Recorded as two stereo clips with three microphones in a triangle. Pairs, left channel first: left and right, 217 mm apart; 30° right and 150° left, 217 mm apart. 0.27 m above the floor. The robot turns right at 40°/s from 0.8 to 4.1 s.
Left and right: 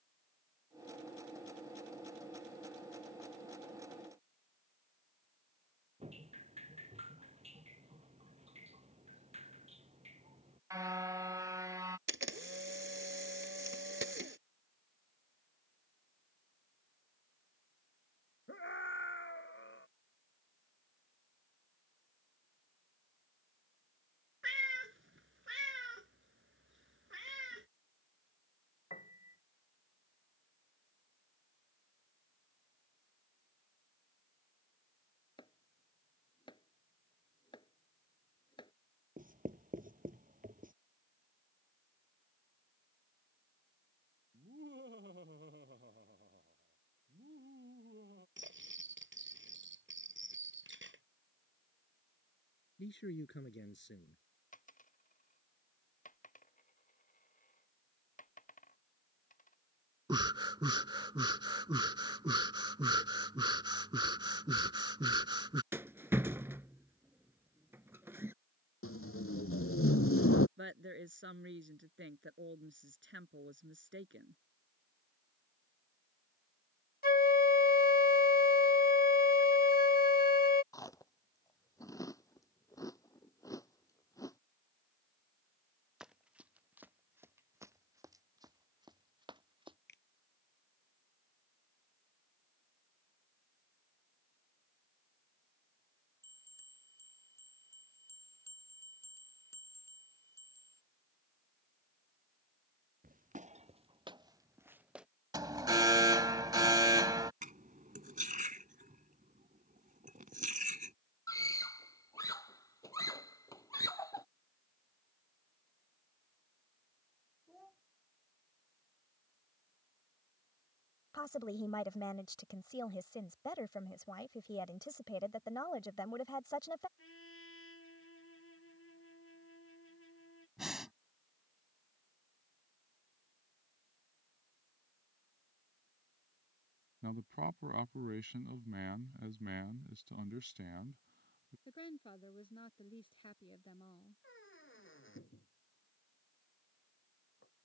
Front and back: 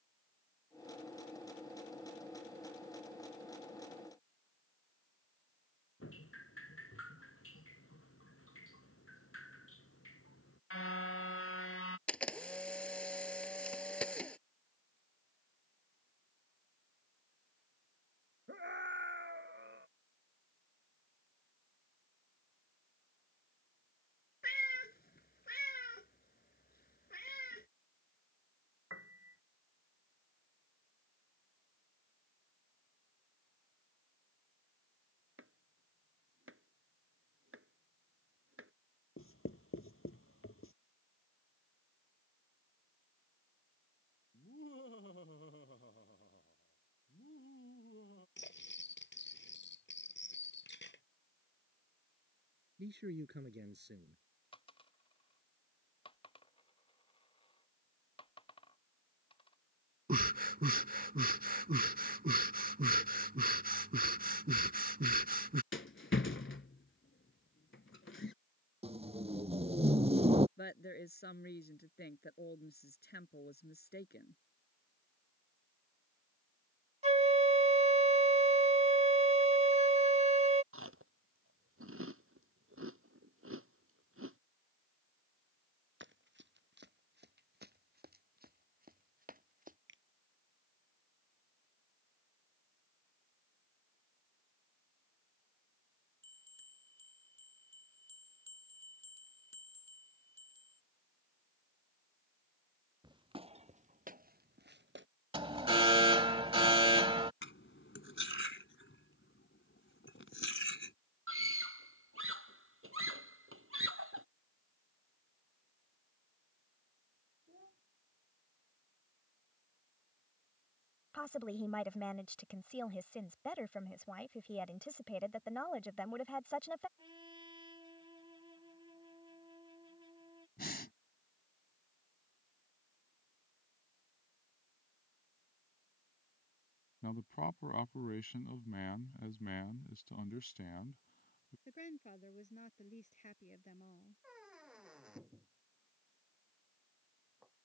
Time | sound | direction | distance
6.0 | dripping | 30° right | ?
10.7 | a car horn | 15° right | ?
12.1 | a camera shutter | 115° right | ?
18.5 | a scream | 115° left | ?
24.4 | a cat meowing | 75° right | ?
28.9 | a piano | 145° left | ?
35.4 | chopping | 155° left | ?
39.2 | writing | 40° right | ?
44.3 | laughter | 55° right | ?
48.4 | cutlery clinking | 65° right | ?
52.8 | a man speaking | 115° left | ?
54.5 | a dropped coin | 35° left | ?
60.1 | breathing | 155° right | ?
65.7 | a rattle | 10° right | ?
68.8 | tape being pulled | 90° left | ?
70.6 | a woman speaking | 70° right | ?
77.0 | a flute | 105° left | ?
80.7 | chewing | 165° left | ?
86.0 | running footsteps | 175° right | ?
89.9 | a finger snap | 125° left | ?
96.2 | a bell | 165° left | ?
103.0 | footsteps | 140° right | ?
105.3 | an alarm | 155° right | ?
107.4 | cutlery clinking | 40° right | ?
111.3 | a scream | 165° left | ?
117.5 | a child speaking | straight behind | ?
121.1 | a woman speaking | 45° left | ?
127.0 | a trumpet | 80° left | ?
130.6 | breathing | 5° right | ?
137.0 | a man speaking | 65° right | ?
141.7 | a woman speaking | 25° left | ?
144.2 | a squeak | 65° left | ?